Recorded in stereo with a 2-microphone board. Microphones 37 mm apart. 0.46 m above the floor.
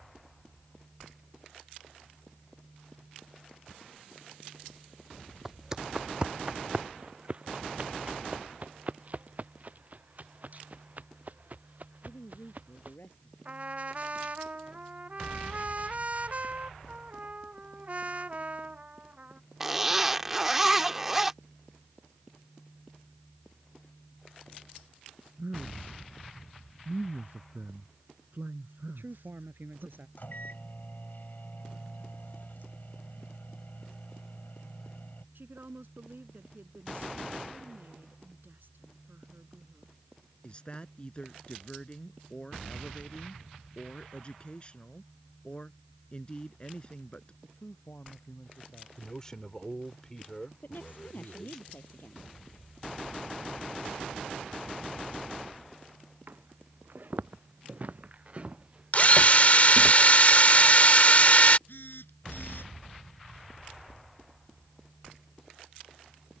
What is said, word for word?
Millions of them, flying fast. The true form of human society. She could almost believe that he had been specially made and destined for her good. Is that either diverting or elevating or educational or indeed anything but the true form of human society? The notion of old Peter. But next week I shall leave the place again.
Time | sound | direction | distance
5.5 | footsteps | 10° right (ahead or behind) | ?
12.0 | a woman speaking | 70° left (ahead or behind) | ?
13.4 | a trumpet | 40° right (ahead or behind) | ?
19.6 | a zipper | 10° right (ahead or behind) | ?
25.4 | a man speaking | 65° right (ahead or behind) | ?
28.9 | a man speaking | 75° right (ahead or behind) | ?
30.2 | a microwave | 60° left (ahead or behind) | ?
35.4 | a woman speaking | 75° right (ahead or behind) | ?
40.4 | a woman speaking | 30° left (ahead or behind) | ?
47.4 | a man speaking | 65° left (ahead or behind) | ?
49.0 | a man speaking | 20° left (ahead or behind) | ?
50.6 | a woman speaking | 60° left (ahead or behind) | ?
56.3 | footsteps | 65° right (ahead or behind) | ?
58.9 | a drill | 45° left (ahead or behind) | ?
61.7 | a phone buzzing | 75° left (ahead or behind) | ?